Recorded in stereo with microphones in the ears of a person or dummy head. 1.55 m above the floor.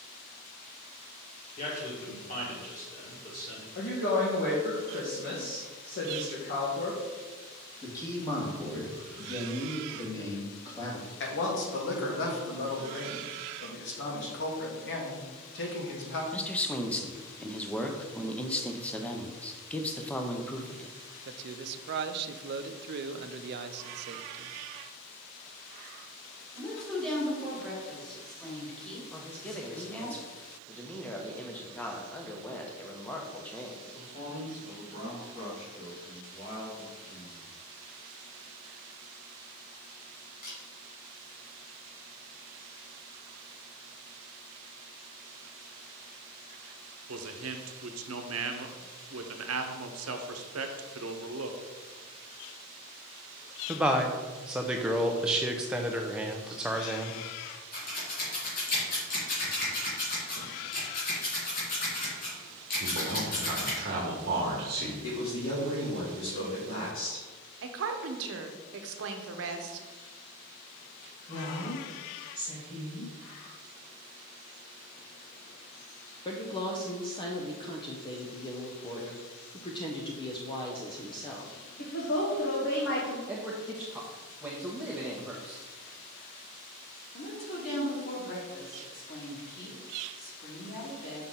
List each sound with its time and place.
1.6 s a man speaking: 40° left (ahead or behind), 2 m
3.8 s a woman speaking: 55° left (ahead or behind), 1.5 m
7.8 s a man speaking: 20° left (ahead or behind), 2 m
11.2 s a man speaking: 60° left (ahead or behind), 1.6 m
16.3 s a man speaking: 5° left (ahead or behind), 0.6 m
21.2 s a man speaking: 60° right (ahead or behind), 0.6 m
26.6 s a woman speaking: 5° left (ahead or behind), 2.5 m
29.1 s a man speaking: 5° left (ahead or behind), 1.0 m
33.8 s a man speaking: 40° left (ahead or behind), 2.5 m
40.4 s a camera shutter: 50° left (ahead or behind), 2.5 m
47.1 s a man speaking: 75° right (ahead or behind), 0.9 m
53.7 s a man speaking: 5° right (ahead or behind), 0.6 m
57.7 s scissors: 50° left (ahead or behind), 3 m
62.8 s a man speaking: 55° right (ahead or behind), 1.2 m
65.0 s a man speaking: 80° left, 2.5 m
67.6 s a woman speaking: 75° right (ahead or behind), 0.9 m
71.3 s a woman speaking: 40° left (ahead or behind), 2.5 m
76.2 s a woman speaking: 25° left (ahead or behind), 0.7 m
81.8 s a woman speaking: 60° left (ahead or behind), 1.3 m
83.3 s a man speaking: 5° right (ahead or behind), 1.0 m
87.1 s a woman speaking: 45° left (ahead or behind), 2 m